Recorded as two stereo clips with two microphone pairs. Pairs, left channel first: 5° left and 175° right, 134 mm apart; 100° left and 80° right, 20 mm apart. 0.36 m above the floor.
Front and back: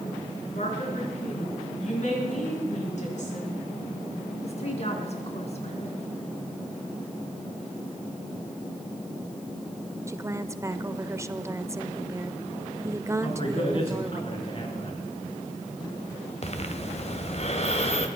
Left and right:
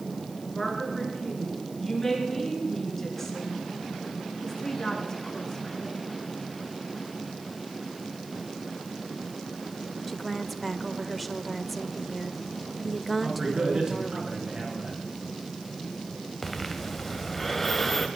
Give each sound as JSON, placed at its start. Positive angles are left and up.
{"t": 0.5, "sound": "a woman speaking", "azimuth_deg": 30, "distance_m": 5.5}
{"t": 4.4, "sound": "a woman speaking", "azimuth_deg": 40, "distance_m": 3.5}
{"t": 10.1, "sound": "a woman speaking", "azimuth_deg": -170, "distance_m": 0.8}
{"t": 13.2, "sound": "a man speaking", "azimuth_deg": -40, "distance_m": 5.0}
{"t": 16.4, "sound": "breathing", "azimuth_deg": 25, "distance_m": 1.4}